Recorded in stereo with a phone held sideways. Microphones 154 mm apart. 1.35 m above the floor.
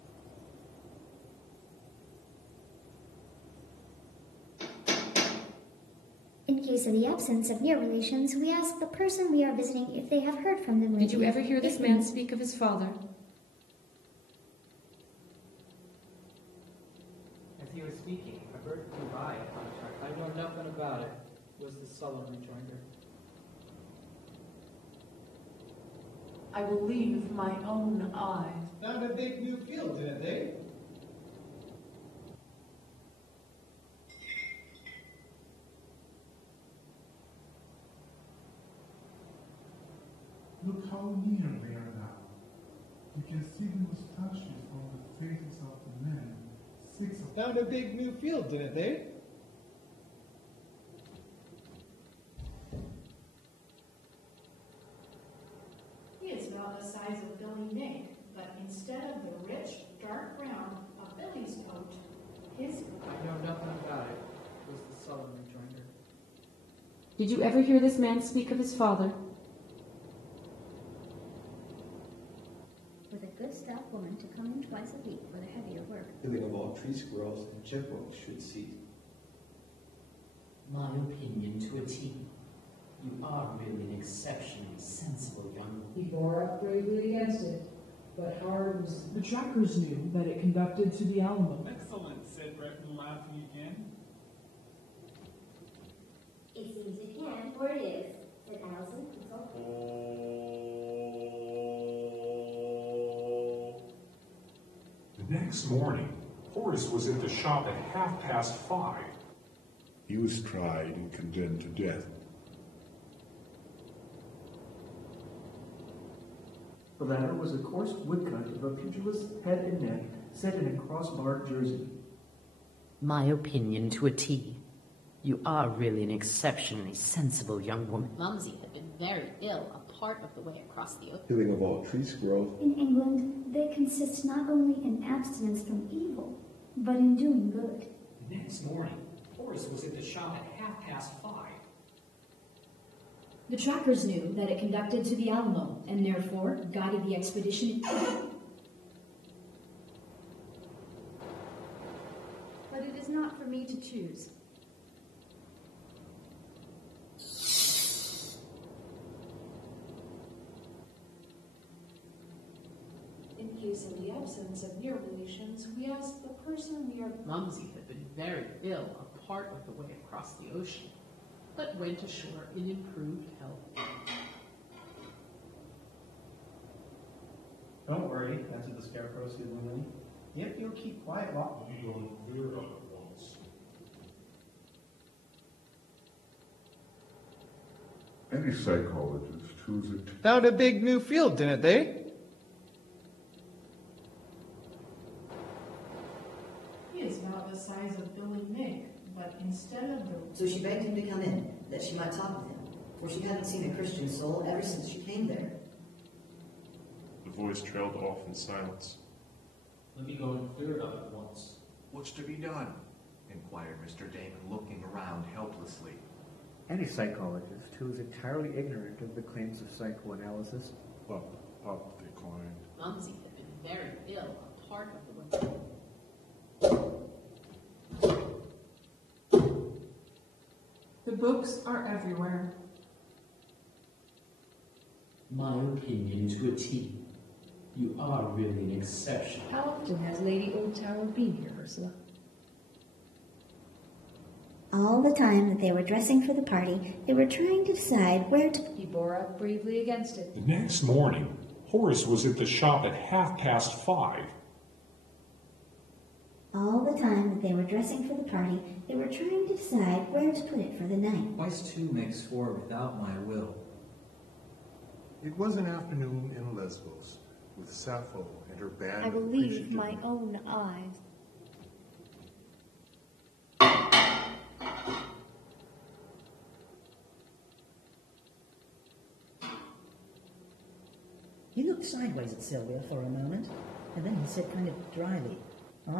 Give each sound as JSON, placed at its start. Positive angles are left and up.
{"t": 4.6, "sound": "hammering", "side_deg": 50, "distance_m": 3.0}
{"t": 6.5, "sound": "a woman speaking", "side_deg": -85, "distance_m": 1.1}
{"t": 11.0, "sound": "a woman speaking", "side_deg": 85, "distance_m": 0.9}
{"t": 17.6, "sound": "a man speaking", "side_deg": 30, "distance_m": 1.6}
{"t": 20.0, "sound": "a woman speaking", "side_deg": -50, "distance_m": 2.0}
{"t": 26.5, "sound": "a woman speaking", "side_deg": 0, "distance_m": 4.0}
{"t": 28.8, "sound": "a woman speaking", "side_deg": 45, "distance_m": 7.0}
{"t": 34.1, "sound": "a clink", "side_deg": 55, "distance_m": 6.0}
{"t": 40.6, "sound": "a man speaking", "side_deg": 35, "distance_m": 6.5}
{"t": 47.4, "sound": "a woman speaking", "side_deg": 50, "distance_m": 0.8}
{"t": 52.4, "sound": "chewing", "side_deg": 80, "distance_m": 7.5}
{"t": 56.2, "sound": "a woman speaking", "side_deg": 80, "distance_m": 6.0}
{"t": 63.1, "sound": "a woman speaking", "side_deg": 75, "distance_m": 2.5}
{"t": 67.2, "sound": "a woman speaking", "side_deg": 25, "distance_m": 0.6}
{"t": 73.1, "sound": "a woman speaking", "side_deg": -65, "distance_m": 1.3}
{"t": 76.2, "sound": "a man speaking", "side_deg": 55, "distance_m": 3.5}
{"t": 80.7, "sound": "a woman speaking", "side_deg": 85, "distance_m": 7.0}
{"t": 86.0, "sound": "a woman speaking", "side_deg": 80, "distance_m": 5.5}
{"t": 89.1, "sound": "a woman speaking", "side_deg": 35, "distance_m": 1.3}
{"t": 91.7, "sound": "a man speaking", "side_deg": 30, "distance_m": 2.5}
{"t": 96.5, "sound": "a woman speaking", "side_deg": 40, "distance_m": 4.5}
{"t": 99.5, "sound": "singing", "side_deg": 45, "distance_m": 4.0}
{"t": 105.2, "sound": "a man speaking", "side_deg": -20, "distance_m": 4.5}
{"t": 110.1, "sound": "a man speaking", "side_deg": 60, "distance_m": 1.0}
{"t": 117.0, "sound": "a man speaking", "side_deg": 25, "distance_m": 2.0}
{"t": 123.0, "sound": "a woman speaking", "side_deg": -10, "distance_m": 0.6}
{"t": 128.2, "sound": "a woman speaking", "side_deg": 35, "distance_m": 0.8}
{"t": 131.3, "sound": "a man speaking", "side_deg": -65, "distance_m": 0.9}
{"t": 132.6, "sound": "a woman speaking", "side_deg": 10, "distance_m": 2.5}
{"t": 138.2, "sound": "a man speaking", "side_deg": 80, "distance_m": 4.5}
{"t": 143.5, "sound": "a woman speaking", "side_deg": -45, "distance_m": 2.0}
{"t": 147.8, "sound": "a cupboard door", "side_deg": 10, "distance_m": 4.5}
{"t": 152.7, "sound": "a woman speaking", "side_deg": -70, "distance_m": 1.3}
{"t": 157.2, "sound": "laughter", "side_deg": 45, "distance_m": 5.5}
{"t": 163.4, "sound": "a woman speaking", "side_deg": 35, "distance_m": 6.0}
{"t": 167.2, "sound": "a woman speaking", "side_deg": -25, "distance_m": 1.1}
{"t": 173.8, "sound": "dishes clattering", "side_deg": 60, "distance_m": 3.0}
{"t": 177.9, "sound": "a man speaking", "side_deg": 35, "distance_m": 6.5}
{"t": 181.5, "sound": "a man speaking", "side_deg": 80, "distance_m": 5.0}
{"t": 188.3, "sound": "a man speaking", "side_deg": 15, "distance_m": 2.5}
{"t": 190.2, "sound": "a woman speaking", "side_deg": 0, "distance_m": 0.6}
{"t": 196.9, "sound": "a woman speaking", "side_deg": 55, "distance_m": 6.5}
{"t": 200.3, "sound": "a man speaking", "side_deg": 85, "distance_m": 5.0}
{"t": 207.2, "sound": "a man speaking", "side_deg": 65, "distance_m": 1.1}
{"t": 209.9, "sound": "a man speaking", "side_deg": 40, "distance_m": 3.5}
{"t": 211.9, "sound": "a man speaking", "side_deg": -5, "distance_m": 2.5}
{"t": 216.7, "sound": "a man speaking", "side_deg": 15, "distance_m": 1.1}
{"t": 221.1, "sound": "a man speaking", "side_deg": -5, "distance_m": 1.1}
{"t": 222.8, "sound": "a woman speaking", "side_deg": -40, "distance_m": 2.5}
{"t": 225.3, "sound": "a whoosh", "side_deg": -40, "distance_m": 1.7}
{"t": 231.1, "sound": "a woman speaking", "side_deg": -30, "distance_m": 2.5}
{"t": 235.3, "sound": "a woman speaking", "side_deg": 85, "distance_m": 8.0}
{"t": 239.5, "sound": "a woman speaking", "side_deg": -55, "distance_m": 1.6}
{"t": 244.7, "sound": "a woman speaking", "side_deg": -65, "distance_m": 0.8}
{"t": 248.8, "sound": "a woman speaking", "side_deg": 0, "distance_m": 2.0}
{"t": 250.3, "sound": "a man speaking", "side_deg": -45, "distance_m": 1.1}
{"t": 256.5, "sound": "a woman speaking", "side_deg": -50, "distance_m": 1.4}
{"t": 261.4, "sound": "a man speaking", "side_deg": -85, "distance_m": 1.7}
{"t": 265.2, "sound": "a man speaking", "side_deg": -20, "distance_m": 1.0}
{"t": 269.0, "sound": "a woman speaking", "side_deg": -55, "distance_m": 0.6}
{"t": 273.6, "sound": "dishes clattering", "side_deg": -20, "distance_m": 1.9}
{"t": 279.4, "sound": "a snare drum", "side_deg": 85, "distance_m": 6.5}
{"t": 281.6, "sound": "a man speaking", "side_deg": -65, "distance_m": 0.6}